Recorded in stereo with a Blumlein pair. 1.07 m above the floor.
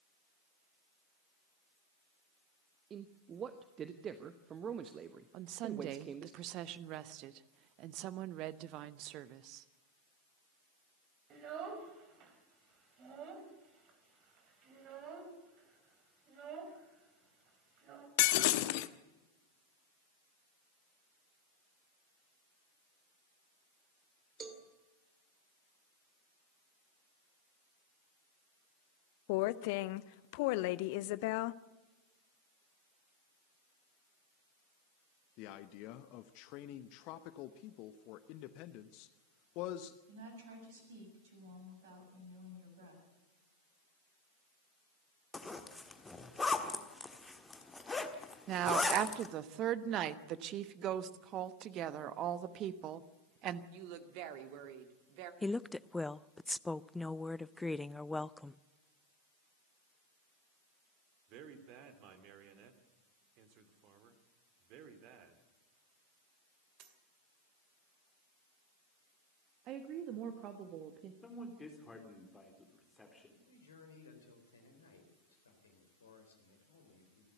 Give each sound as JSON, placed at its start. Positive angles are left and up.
{"t": 2.9, "sound": "a man speaking", "azimuth_deg": -25, "distance_m": 0.9}
{"t": 5.3, "sound": "a woman speaking", "azimuth_deg": -40, "distance_m": 0.9}
{"t": 11.3, "sound": "a child speaking", "azimuth_deg": -35, "distance_m": 4.0}
{"t": 18.2, "sound": "breaking glass", "azimuth_deg": 50, "distance_m": 1.0}
{"t": 24.4, "sound": "a cowbell", "azimuth_deg": -25, "distance_m": 2.5}
{"t": 29.3, "sound": "a woman speaking", "azimuth_deg": 50, "distance_m": 0.8}
{"t": 35.4, "sound": "a man speaking", "azimuth_deg": 40, "distance_m": 0.9}
{"t": 40.1, "sound": "a woman speaking", "azimuth_deg": -60, "distance_m": 7.0}
{"t": 45.3, "sound": "a zipper", "azimuth_deg": 15, "distance_m": 1.5}
{"t": 48.5, "sound": "a woman speaking", "azimuth_deg": -35, "distance_m": 1.1}
{"t": 53.7, "sound": "a woman speaking", "azimuth_deg": -45, "distance_m": 2.0}
{"t": 55.4, "sound": "a woman speaking", "azimuth_deg": 10, "distance_m": 0.5}
{"t": 61.3, "sound": "a man speaking", "azimuth_deg": -40, "distance_m": 2.5}
{"t": 66.8, "sound": "a dropped coin", "azimuth_deg": -40, "distance_m": 2.5}
{"t": 69.7, "sound": "a woman speaking", "azimuth_deg": -35, "distance_m": 1.7}
{"t": 71.2, "sound": "a man speaking", "azimuth_deg": 15, "distance_m": 4.0}
{"t": 73.5, "sound": "a man speaking", "azimuth_deg": 70, "distance_m": 4.0}